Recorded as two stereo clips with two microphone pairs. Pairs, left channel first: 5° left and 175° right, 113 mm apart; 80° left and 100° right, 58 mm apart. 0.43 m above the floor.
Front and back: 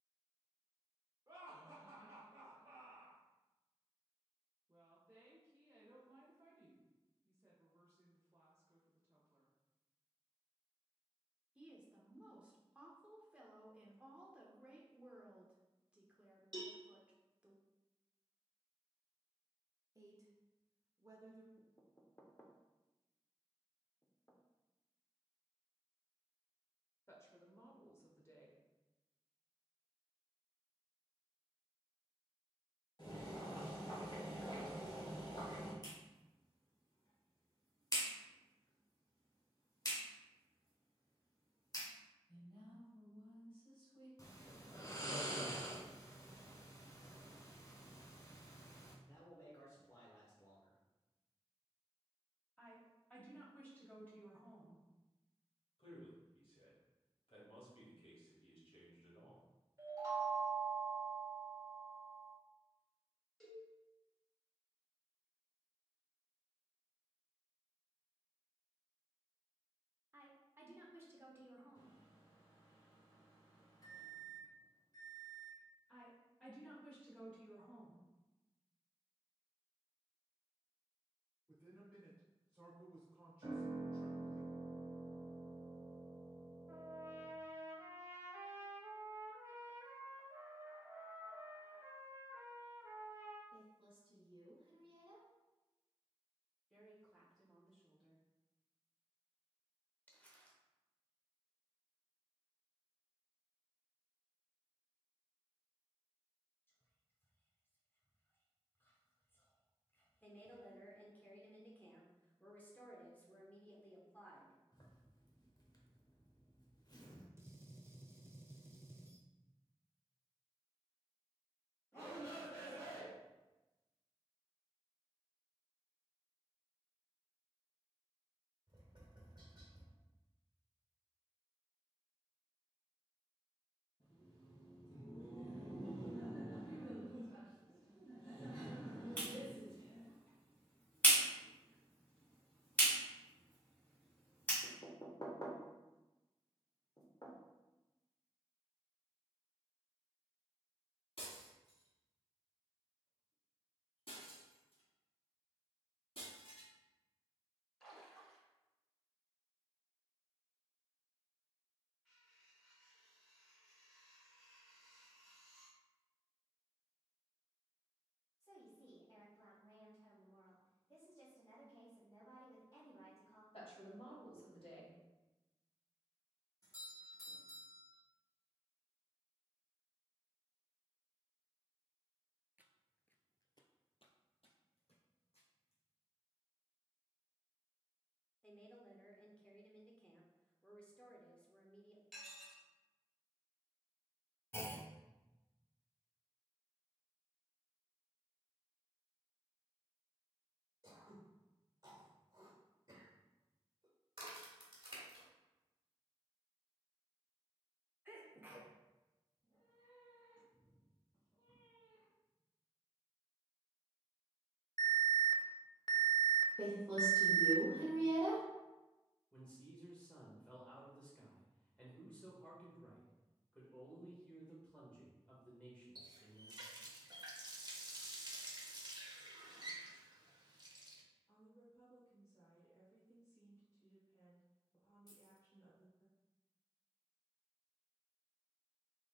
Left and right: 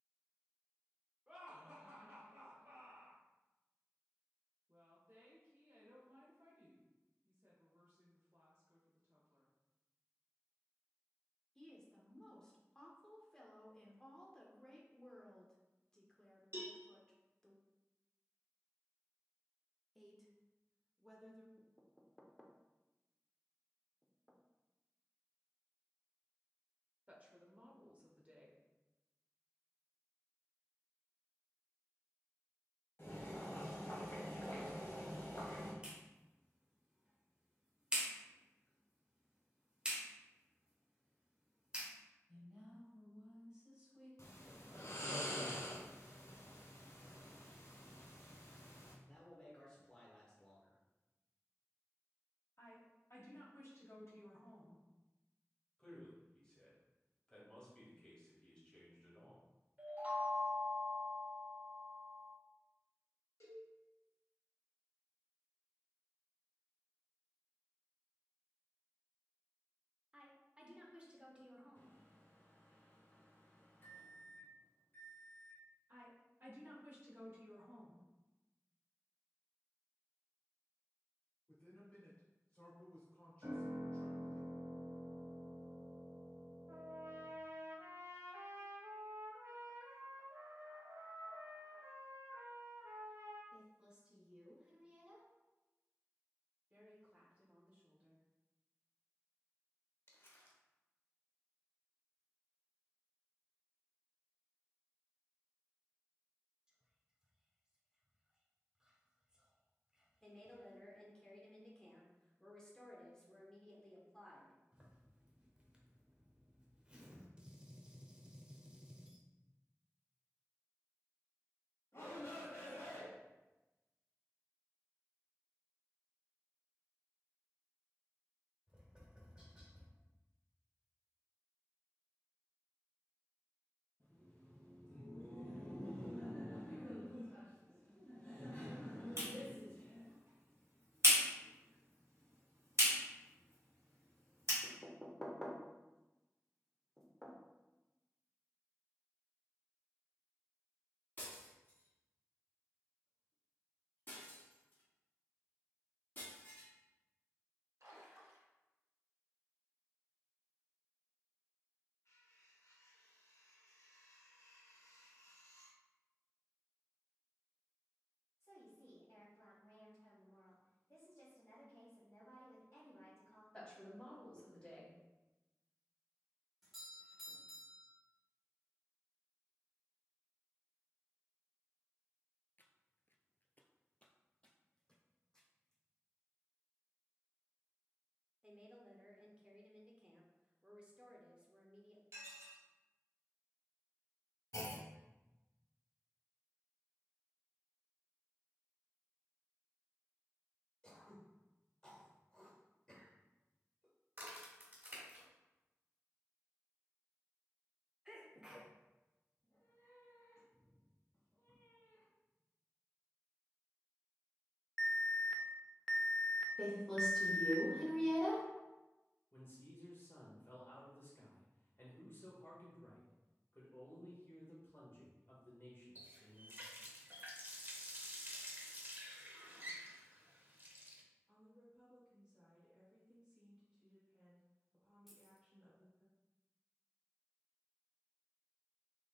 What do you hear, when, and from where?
1.3 s laughter: 165° right, 0.9 m; by 3.2 s 105° right, 1.6 m
4.7 s a woman speaking: 120° right, 1.1 m
11.6 s a woman speaking: 130° left, 0.7 m
16.5 s a cowbell: 135° right, 0.9 m
19.9 s a woman speaking: 170° left, 0.8 m
21.6 s knocking: 5° left, 0.6 m
27.1 s a woman speaking: 45° right, 0.9 m
33.0 s boiling: 45° left, 1.4 m
35.8 s a clap: 30° right, 1.3 m
42.3 s a woman speaking: 25° right, 2 m
44.2 s snoring: 60° left, 0.9 m
49.1 s a man speaking: 25° left, 0.8 m
52.6 s a woman speaking: 80° left, 2 m
55.8 s a man speaking: 10° left, 2 m
59.8 s a chime: 140° right, 1.0 m
63.4 s a cowbell: 90° left, 2 m
70.1 s a woman speaking: 145° right, 0.9 m
71.8 s a microwave: 45° left, 1.3 m
75.9 s a woman speaking: 70° right, 1.6 m
81.5 s a man speaking: 120° left, 1.6 m
83.4 s a piano: 135° right, 1.6 m
86.7 s a trumpet: 110° right, 0.7 m
93.5 s a woman speaking: 165° right, 1.8 m
96.7 s a woman speaking: 80° right, 1.4 m
100.1 s crumpling: 75° left, 0.9 m
106.7 s whispering: 35° right, 1.0 m
110.2 s a woman speaking: 40° left, 1.0 m
114.7 s a zipper: 30° right, 0.9 m
117.4 s a gunshot: 150° right, 0.7 m
121.9 s a shout: 70° left, 1.9 m
128.7 s tapping: 165° right, 1.8 m
134.0 s laughter: 35° left, 1.9 m
139.2 s a clap: 70° right, 1.7 m
144.6 s knocking: 10° left, 0.8 m
151.2 s breaking glass: 30° left, 2 m
157.8 s a splash: 80° right, 1.6 m
162.1 s cutlery clinking: 90° left, 1.9 m
168.4 s a woman speaking: 60° left, 1.8 m
173.5 s a woman speaking: 15° left, 2 m
176.6 s a doorbell: 10° right, 2.0 m
182.6 s footsteps: 120° left, 0.5 m; by 185.8 s 5° left, 1.7 m
188.4 s a woman speaking: 60° right, 0.8 m
192.1 s dishes clattering: 85° right, 0.8 m
194.5 s a clunk: 70° left, 0.5 m
200.8 s throat clearing: 145° left, 1.3 m
204.2 s a crack: 140° right, 1.7 m
208.1 s a sneeze: 150° right, 0.7 m
209.4 s a cat meowing: 50° left, 1.8 m
214.8 s an alarm: 15° left, 0.5 m
216.6 s a woman speaking: 155° left, 0.9 m
219.3 s a man speaking: 80° left, 1.2 m
225.9 s a running tap: 140° right, 0.7 m
231.3 s a woman speaking: 35° right, 1.6 m
235.1 s keys jangling: 10° right, 0.9 m